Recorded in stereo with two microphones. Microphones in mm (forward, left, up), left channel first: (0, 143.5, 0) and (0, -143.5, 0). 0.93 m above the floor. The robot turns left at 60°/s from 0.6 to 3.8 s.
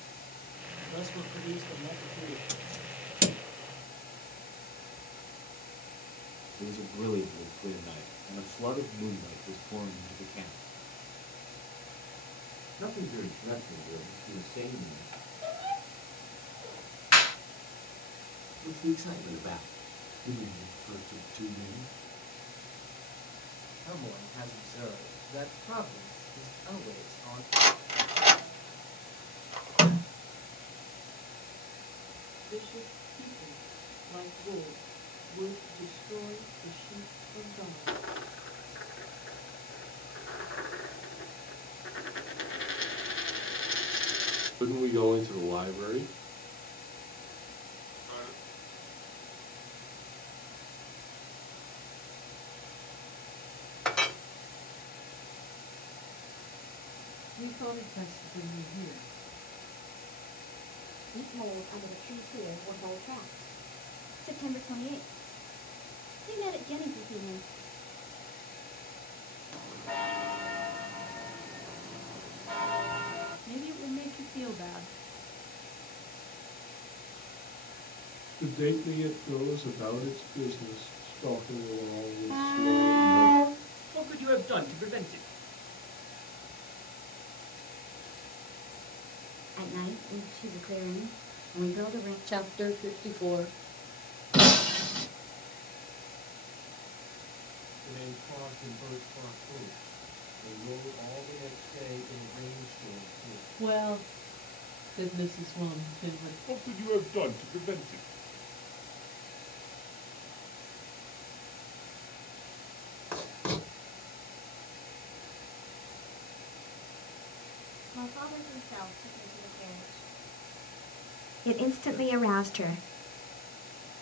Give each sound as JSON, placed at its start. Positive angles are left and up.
{"t": 0.8, "sound": "a man speaking", "azimuth_deg": -70, "distance_m": 1.0}
{"t": 2.5, "sound": "scissors", "side_deg": -75, "distance_m": 1.3}
{"t": 6.6, "sound": "a man speaking", "side_deg": 20, "distance_m": 0.7}
{"t": 12.8, "sound": "a man speaking", "side_deg": 60, "distance_m": 1.3}
{"t": 15.1, "sound": "a squeak", "side_deg": -20, "distance_m": 0.8}
{"t": 17.1, "sound": "a clap", "side_deg": 55, "distance_m": 1.2}
{"t": 18.6, "sound": "a man speaking", "side_deg": -65, "distance_m": 0.9}
{"t": 23.9, "sound": "a man speaking", "side_deg": 10, "distance_m": 1.0}
{"t": 27.5, "sound": "a rattle", "side_deg": -20, "distance_m": 0.8}
{"t": 32.5, "sound": "a woman speaking", "side_deg": 40, "distance_m": 1.3}
{"t": 37.9, "sound": "a dropped coin", "side_deg": 45, "distance_m": 0.5}
{"t": 44.6, "sound": "a man speaking", "side_deg": -15, "distance_m": 0.6}
{"t": 48.1, "sound": "a man speaking", "side_deg": 45, "distance_m": 0.8}
{"t": 53.9, "sound": "a clink", "side_deg": 0, "distance_m": 0.5}
{"t": 57.4, "sound": "a woman speaking", "side_deg": 40, "distance_m": 0.6}
{"t": 61.1, "sound": "a woman speaking", "side_deg": 25, "distance_m": 1.1}
{"t": 64.2, "sound": "a woman speaking", "side_deg": 20, "distance_m": 0.5}
{"t": 69.5, "sound": "a bell", "side_deg": 5, "distance_m": 0.6}
{"t": 73.5, "sound": "a woman speaking", "side_deg": 0, "distance_m": 0.7}
{"t": 78.4, "sound": "a man speaking", "side_deg": 35, "distance_m": 1.8}
{"t": 82.3, "sound": "a shout", "side_deg": -15, "distance_m": 0.7}
{"t": 83.9, "sound": "a man speaking", "side_deg": -45, "distance_m": 0.7}
{"t": 89.6, "sound": "a woman speaking", "side_deg": -35, "distance_m": 0.9}
{"t": 92.3, "sound": "a woman speaking", "side_deg": 0, "distance_m": 0.8}
{"t": 94.3, "sound": "breaking glass", "side_deg": 5, "distance_m": 1.5}
{"t": 97.8, "sound": "a man speaking", "side_deg": 45, "distance_m": 1.6}
{"t": 103.6, "sound": "a woman speaking", "side_deg": -15, "distance_m": 1.0}
{"t": 106.5, "sound": "a man speaking", "side_deg": 25, "distance_m": 0.5}
{"t": 113.1, "sound": "writing", "side_deg": 5, "distance_m": 0.9}
{"t": 117.9, "sound": "a woman speaking", "side_deg": 60, "distance_m": 1.1}
{"t": 121.5, "sound": "a woman speaking", "side_deg": 50, "distance_m": 0.5}